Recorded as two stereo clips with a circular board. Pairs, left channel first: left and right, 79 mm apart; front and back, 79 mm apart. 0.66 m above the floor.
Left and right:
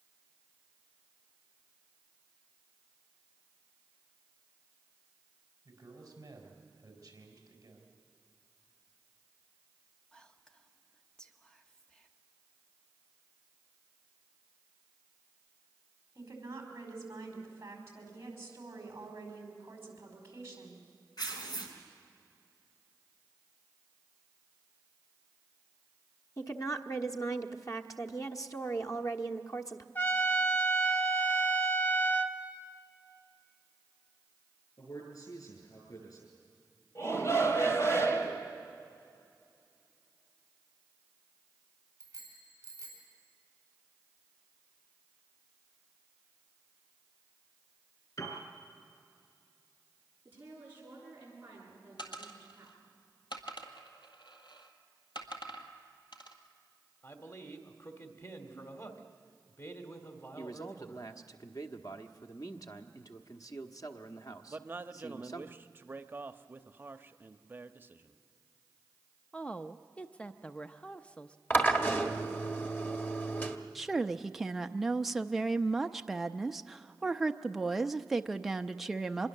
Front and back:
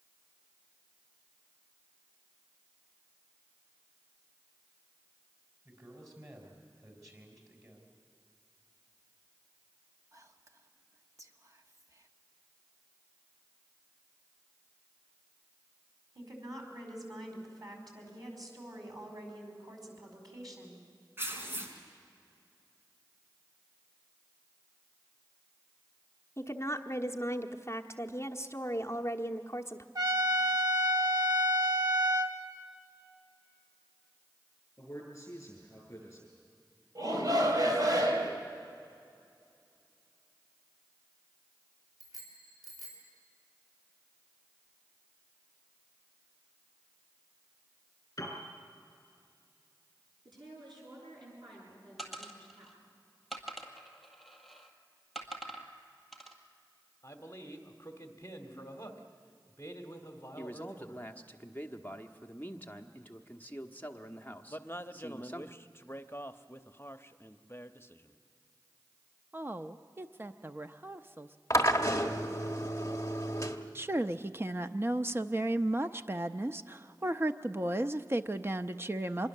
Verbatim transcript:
The girl's manner had changed again. Welcome to our fair. He could not rid his mind of the fact that he had a story already in the courts of publication. He could not rid his mind of the fact that he had a story already in the courts of... A word in season, how good is it? Oh, not be afraid! The tail is shorter and finer than the other half. I believe a crooked pin from a hook, baited with a vile... He resolved at last to convey the body for the meantime into a concealed cellar in the house. But neither gentleman some... wished to break off with a harsh and bare decision. Oh, it's at the rehearsals. Surely he cannot know so very much badness, or hurt the boys if they go down to cheer him up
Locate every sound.
5.7 s a man speaking: 130° right, 4 m
10.1 s whispering: 165° left, 1.3 m
16.1 s a woman speaking: 140° right, 5 m
21.2 s tearing paper: 120° left, 3.5 m
26.4 s a woman speaking: 55° left, 1.1 m
29.9 s a trumpet: 150° left, 1.5 m
34.8 s a man speaking: 55° left, 9.5 m
37.0 s a shout: 145° left, 3.5 m
42.0 s a bicycle bell: 140° right, 5 m
48.2 s a piano: 50° left, 4 m
50.2 s a woman speaking: 155° right, 9.5 m
52.0 s a dropped coin: 90° left, 1.9 m
57.0 s a man speaking: 50° left, 2 m
60.4 s a man speaking: 65° left, 1.1 m
64.5 s a man speaking: 40° right, 0.8 m
69.3 s a woman speaking: 150° left, 0.5 m
71.5 s a drill: 35° left, 1.3 m
73.8 s a woman speaking: 175° right, 0.6 m